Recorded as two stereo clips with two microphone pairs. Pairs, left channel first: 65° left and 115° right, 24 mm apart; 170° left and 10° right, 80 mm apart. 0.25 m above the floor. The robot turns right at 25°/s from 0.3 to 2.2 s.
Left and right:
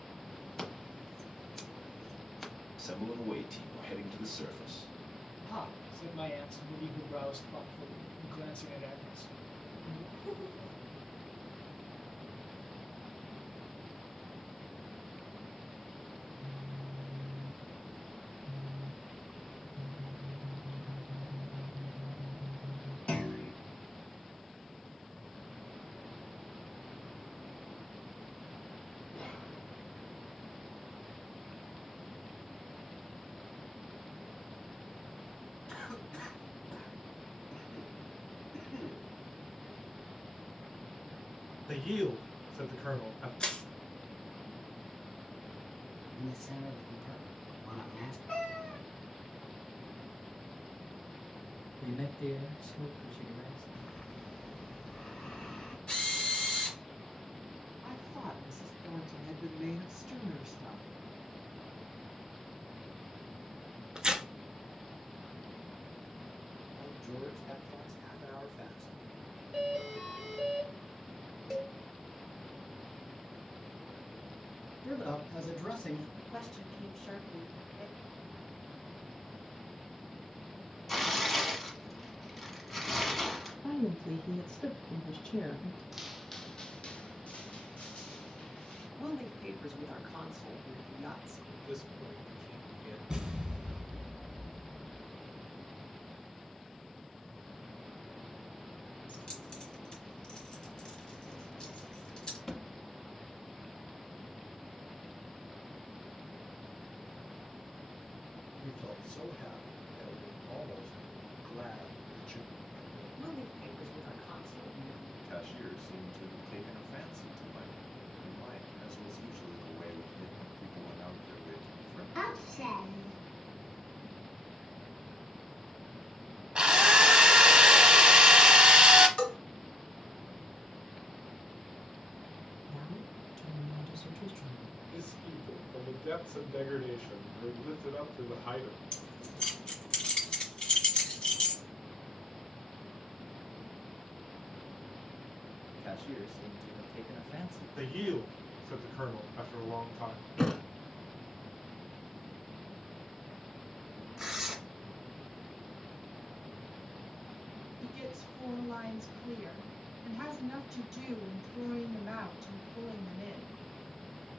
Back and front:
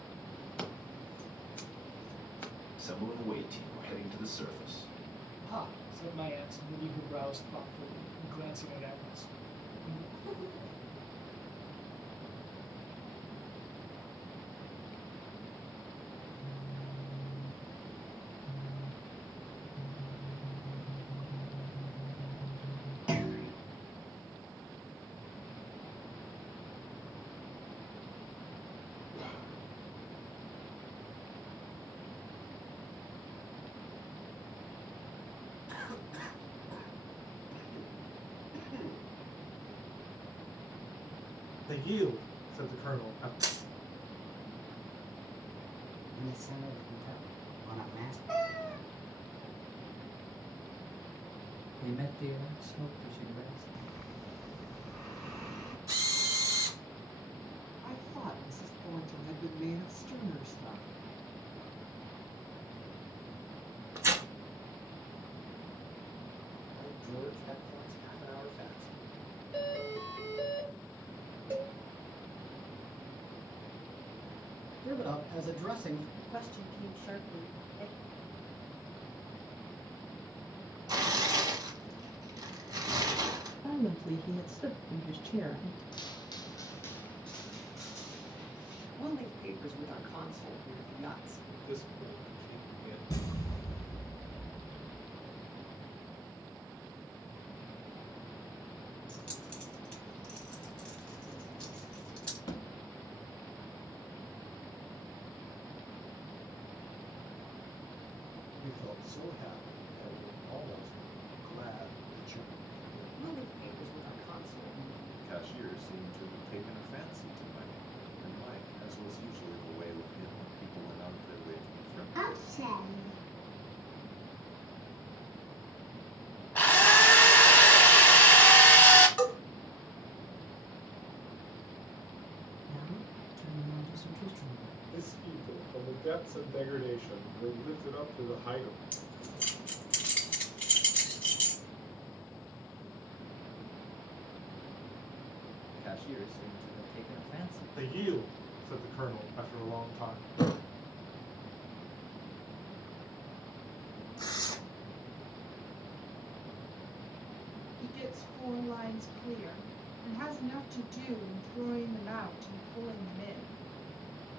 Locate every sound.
0.6 s scissors: 100° left, 0.9 m; by 2.5 s 140° left, 0.9 m
2.8 s a man speaking: 15° left, 1.6 m
5.5 s a man speaking: 65° left, 2.5 m
10.1 s laughter: 20° left, 2 m
16.2 s a phone buzzing: 75° right, 1.0 m
23.1 s a clunk: 55° left, 1.4 m
29.1 s whispering: 85° left, 1.6 m
35.7 s a cough: 55° left, 2 m
41.7 s a man speaking: 125° left, 1.3 m
43.4 s crushing: 20° left, 0.7 m
46.1 s a man speaking: 15° right, 1.4 m
48.3 s a cat meowing: 80° left, 2 m
51.8 s a man speaking: 60° left, 1.2 m
53.7 s breathing: 70° left, 2.5 m
55.9 s a drill: 25° left, 1.8 m
57.8 s a woman speaking: 95° right, 1.8 m
64.0 s tearing paper: 60° right, 0.6 m
66.8 s a man speaking: 5° right, 1.4 m
69.5 s a doorbell: 75° right, 1.9 m
71.5 s a cowbell: 15° right, 1.2 m
74.8 s a man speaking: 55° left, 1.9 m
76.2 s a woman speaking: 120° left, 1.4 m
80.9 s tearing paper: 20° right, 0.9 m
83.6 s a woman speaking: 55° left, 1.3 m
85.9 s footsteps: 170° left, 0.6 m; by 88.9 s 65° left, 1.8 m
89.0 s a woman speaking: 70° right, 1.2 m
91.5 s a man speaking: straight behind, 1.4 m
93.1 s an explosion: 160° right, 1.0 m
99.1 s keys jangling: 95° left, 1.2 m
102.5 s a thud: 140° left, 0.8 m
108.6 s a man speaking: 20° left, 2 m
113.2 s a woman speaking: 15° left, 2 m
115.2 s a man speaking: 75° left, 1.3 m
122.2 s a child speaking: 5° left, 1.5 m
126.5 s a drill: 130° right, 0.8 m
129.2 s a bell: 100° left, 1.6 m
132.7 s a woman speaking: 15° left, 2.5 m
134.9 s a man speaking: 55° left, 2 m
138.9 s keys jangling: 100° left, 1.1 m
145.7 s a man speaking: 135° right, 0.9 m
147.8 s a man speaking: 110° left, 1.2 m
150.4 s a thud: 135° left, 0.5 m
154.2 s tearing paper: straight behind, 1.2 m
157.8 s a woman speaking: 85° right, 1.0 m